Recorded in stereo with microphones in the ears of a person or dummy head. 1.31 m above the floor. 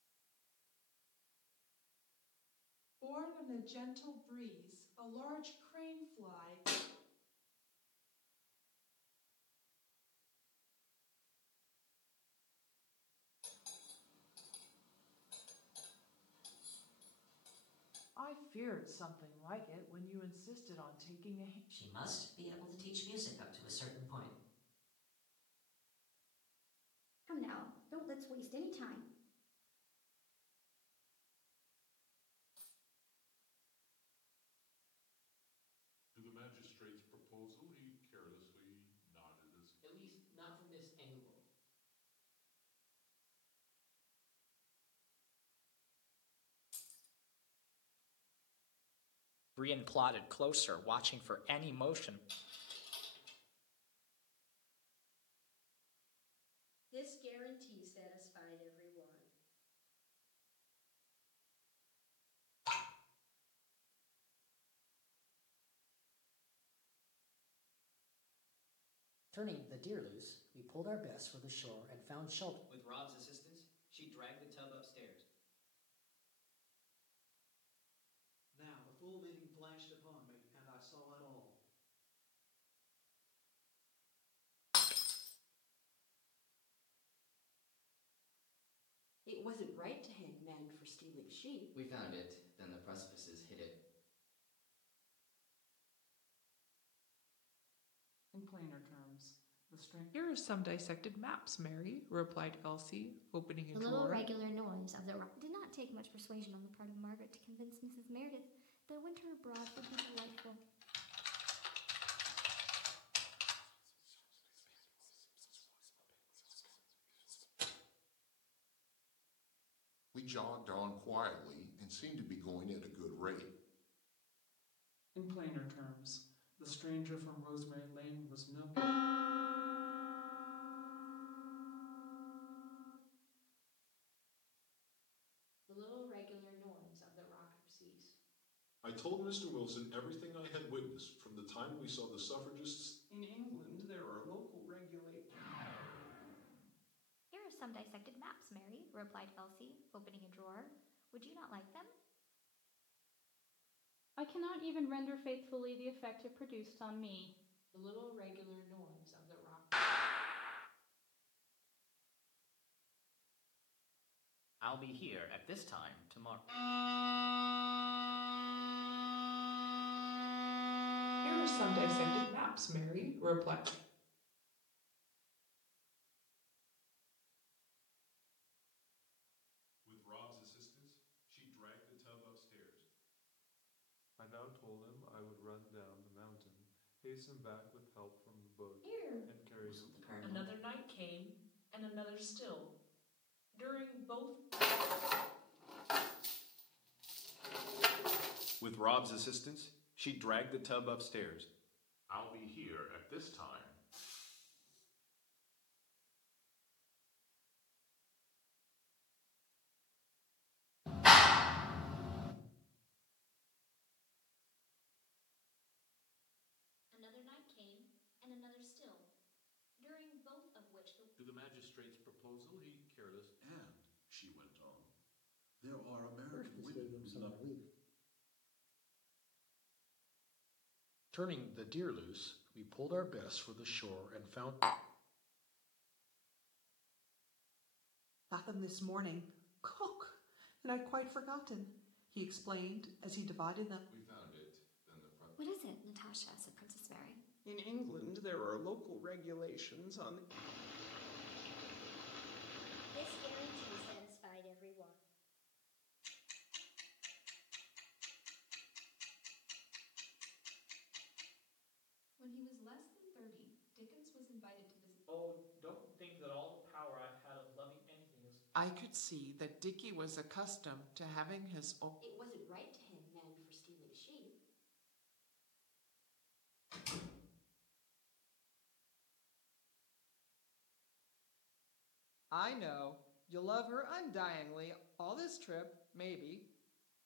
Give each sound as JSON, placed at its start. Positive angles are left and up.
{"t": 3.0, "sound": "a woman speaking", "side_deg": 50, "distance_m": 5.0}
{"t": 6.7, "sound": "a snare drum", "side_deg": 85, "distance_m": 3.0}
{"t": 13.4, "sound": "cutlery clinking", "side_deg": 40, "distance_m": 4.5}
{"t": 18.2, "sound": "a woman speaking", "side_deg": 20, "distance_m": 1.1}
{"t": 21.7, "sound": "a man speaking", "side_deg": 20, "distance_m": 5.0}
{"t": 27.3, "sound": "a woman speaking", "side_deg": 15, "distance_m": 2.5}
{"t": 32.6, "sound": "a dropped coin", "side_deg": 5, "distance_m": 2.0}
{"t": 36.1, "sound": "a man speaking", "side_deg": 55, "distance_m": 4.5}
{"t": 39.8, "sound": "a man speaking", "side_deg": 15, "distance_m": 3.5}
{"t": 46.7, "sound": "keys jangling", "side_deg": 75, "distance_m": 2.5}
{"t": 49.6, "sound": "a man speaking", "side_deg": 75, "distance_m": 0.6}
{"t": 52.3, "sound": "a dropped coin", "side_deg": 25, "distance_m": 3.5}
{"t": 56.9, "sound": "a woman speaking", "side_deg": 85, "distance_m": 2.0}
{"t": 62.7, "sound": "dripping", "side_deg": 25, "distance_m": 4.5}
{"t": 69.3, "sound": "a man speaking", "side_deg": -15, "distance_m": 0.8}
{"t": 72.7, "sound": "a man speaking", "side_deg": 35, "distance_m": 4.0}
{"t": 78.5, "sound": "a man speaking", "side_deg": 35, "distance_m": 2.0}
{"t": 84.7, "sound": "breaking glass", "side_deg": 25, "distance_m": 0.5}
{"t": 89.3, "sound": "a woman speaking", "side_deg": 80, "distance_m": 1.2}
{"t": 91.8, "sound": "a man speaking", "side_deg": 45, "distance_m": 2.0}
{"t": 98.3, "sound": "a woman speaking", "side_deg": 30, "distance_m": 1.7}
{"t": 100.1, "sound": "a woman speaking", "side_deg": 65, "distance_m": 0.5}
{"t": 103.7, "sound": "a woman speaking", "side_deg": -75, "distance_m": 0.8}
{"t": 105.4, "sound": "a woman speaking", "side_deg": -55, "distance_m": 0.6}
{"t": 109.5, "sound": "typing on a keyboard", "side_deg": 45, "distance_m": 1.1}
{"t": 113.6, "sound": "whispering", "side_deg": 40, "distance_m": 0.6}
{"t": 117.6, "sound": "tearing paper", "side_deg": -55, "distance_m": 0.7}
{"t": 120.1, "sound": "a man speaking", "side_deg": 85, "distance_m": 1.3}
{"t": 125.2, "sound": "a woman speaking", "side_deg": 65, "distance_m": 3.0}
{"t": 128.8, "sound": "a piano", "side_deg": 40, "distance_m": 1.5}
{"t": 135.7, "sound": "a woman speaking", "side_deg": 85, "distance_m": 2.5}
{"t": 138.8, "sound": "a man speaking", "side_deg": 40, "distance_m": 2.0}
{"t": 143.1, "sound": "a woman speaking", "side_deg": 35, "distance_m": 5.5}
{"t": 145.3, "sound": "a whoosh", "side_deg": 55, "distance_m": 2.5}
{"t": 147.3, "sound": "a woman speaking", "side_deg": 10, "distance_m": 1.1}
{"t": 154.2, "sound": "a woman speaking", "side_deg": 5, "distance_m": 0.6}
{"t": 157.7, "sound": "a woman speaking", "side_deg": 25, "distance_m": 5.0}
{"t": 159.7, "sound": "a gunshot", "side_deg": -5, "distance_m": 0.5}
{"t": 164.6, "sound": "a man speaking", "side_deg": 45, "distance_m": 0.9}
{"t": 166.5, "sound": "a violin", "side_deg": 20, "distance_m": 3.0}
{"t": 171.2, "sound": "a woman speaking", "side_deg": -40, "distance_m": 1.5}
{"t": 173.7, "sound": "tearing paper", "side_deg": -25, "distance_m": 0.5}
{"t": 179.8, "sound": "a man speaking", "side_deg": 60, "distance_m": 4.5}
{"t": 184.2, "sound": "a man speaking", "side_deg": 35, "distance_m": 1.2}
{"t": 188.8, "sound": "a man speaking", "side_deg": 45, "distance_m": 4.5}
{"t": 190.2, "sound": "a woman speaking", "side_deg": 25, "distance_m": 4.5}
{"t": 194.5, "sound": "a rattle", "side_deg": 0, "distance_m": 0.7}
{"t": 198.6, "sound": "a man speaking", "side_deg": 45, "distance_m": 0.7}
{"t": 202.1, "sound": "a man speaking", "side_deg": 20, "distance_m": 2.5}
{"t": 203.9, "sound": "frying", "side_deg": 30, "distance_m": 4.0}
{"t": 210.9, "sound": "a clap", "side_deg": 0, "distance_m": 0.9}
{"t": 216.9, "sound": "a woman speaking", "side_deg": 40, "distance_m": 5.0}
{"t": 221.2, "sound": "a man speaking", "side_deg": 70, "distance_m": 1.7}
{"t": 223.4, "sound": "a man speaking", "side_deg": -75, "distance_m": 1.4}
{"t": 226.3, "sound": "a man speaking", "side_deg": 60, "distance_m": 0.7}
{"t": 231.1, "sound": "a man speaking", "side_deg": -5, "distance_m": 0.8}
{"t": 234.6, "sound": "tapping", "side_deg": 10, "distance_m": 0.6}
{"t": 238.3, "sound": "a woman speaking", "side_deg": -25, "distance_m": 0.6}
{"t": 243.9, "sound": "a man speaking", "side_deg": 45, "distance_m": 3.5}
{"t": 245.4, "sound": "a woman speaking", "side_deg": 65, "distance_m": 1.3}
{"t": 247.4, "sound": "a woman speaking", "side_deg": 20, "distance_m": 1.0}
{"t": 250.3, "sound": "boiling", "side_deg": 10, "distance_m": 2.5}
{"t": 252.9, "sound": "a woman speaking", "side_deg": 40, "distance_m": 1.2}
{"t": 256.0, "sound": "ticking", "side_deg": 80, "distance_m": 3.0}
{"t": 262.2, "sound": "a woman speaking", "side_deg": 40, "distance_m": 6.0}
{"t": 265.1, "sound": "a man speaking", "side_deg": 10, "distance_m": 2.5}
{"t": 268.6, "sound": "a woman speaking", "side_deg": -75, "distance_m": 0.6}
{"t": 272.0, "sound": "a woman speaking", "side_deg": 45, "distance_m": 5.0}
{"t": 276.7, "sound": "a door slam", "side_deg": 35, "distance_m": 5.5}
{"t": 282.3, "sound": "a woman speaking", "side_deg": 70, "distance_m": 0.5}